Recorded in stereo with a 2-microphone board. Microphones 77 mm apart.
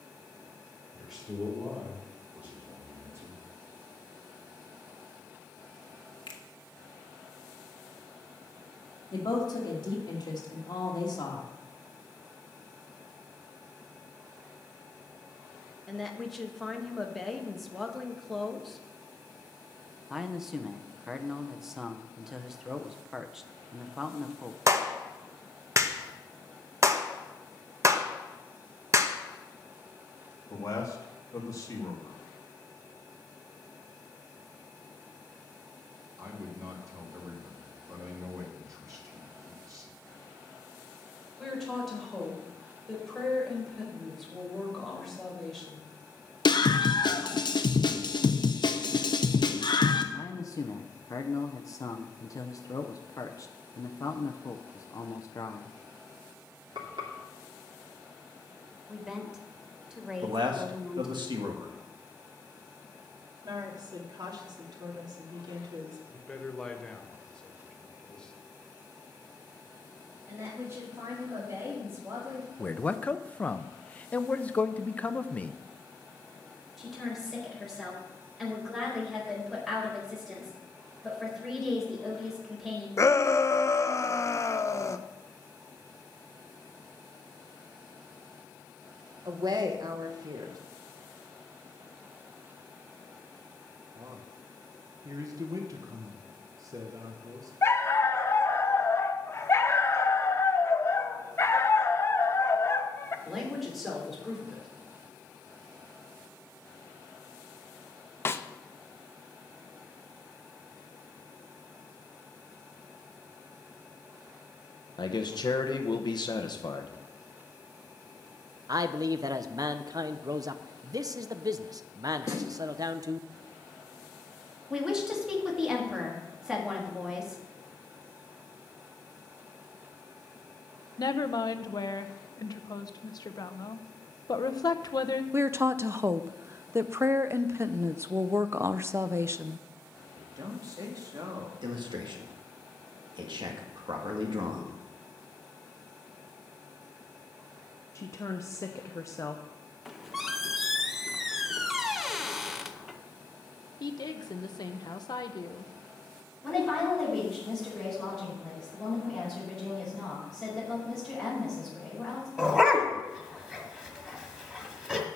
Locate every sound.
0.9 s a man speaking: centre (ahead or behind), 5.5 m; by 3.4 s 40° right (ahead or behind), 3 m
6.3 s a finger snap: 80° left, 1.4 m
9.1 s a woman speaking: 60° left (ahead or behind), 2.5 m
15.9 s a woman speaking: centre (ahead or behind), 1.3 m
20.1 s a man speaking: 5° right (ahead or behind), 0.9 m
24.7 s a clap: 40° right (ahead or behind), 1.0 m
30.5 s a man speaking: 40° left (ahead or behind), 2 m
36.2 s a man speaking: 45° right (ahead or behind), 2.5 m
41.4 s a woman speaking: centre (ahead or behind), 4 m
46.5 s a scream: 70° left (ahead or behind), 0.7 m
50.1 s a man speaking: 45° left (ahead or behind), 0.7 m
56.8 s frying: 75° right (ahead or behind), 3 m
58.9 s a woman speaking: 10° right (ahead or behind), 2 m
60.2 s a man speaking: 75° right (ahead or behind), 1.7 m
63.4 s a woman speaking: 60° right (ahead or behind), 2.5 m
66.1 s a man speaking: 10° left (ahead or behind), 1.5 m
70.3 s a woman speaking: 35° right (ahead or behind), 3.5 m
72.6 s a man speaking: 20° left (ahead or behind), 0.6 m
76.8 s a woman speaking: centre (ahead or behind), 4.5 m
83.0 s a shout: 40° left (ahead or behind), 0.8 m
89.2 s a woman speaking: 55° right (ahead or behind), 1.4 m
94.0 s a man speaking: 50° right (ahead or behind), 1.2 m
97.6 s a dog barking: 35° left (ahead or behind), 0.8 m
103.2 s a man speaking: centre (ahead or behind), 4 m
108.2 s a snare drum: 30° left (ahead or behind), 0.6 m
115.0 s a man speaking: 65° left (ahead or behind), 1.2 m
118.7 s a man speaking: 50° right (ahead or behind), 0.7 m
122.3 s a snare drum: 40° left (ahead or behind), 2.5 m
124.7 s a woman speaking: 10° right (ahead or behind), 2.5 m
131.0 s a woman speaking: 55° left (ahead or behind), 0.7 m
135.3 s a woman speaking: 35° right (ahead or behind), 0.5 m
140.2 s a man speaking: 50° right (ahead or behind), 1.9 m
141.6 s a man speaking: 80° right, 1.9 m
147.9 s a woman speaking: 40° left (ahead or behind), 0.7 m
149.8 s a squeak: 5° right (ahead or behind), 0.7 m
153.8 s a woman speaking: 60° left (ahead or behind), 1.0 m
156.4 s a woman speaking: 10° left (ahead or behind), 5 m
162.4 s a dog barking: 10° right (ahead or behind), 1.9 m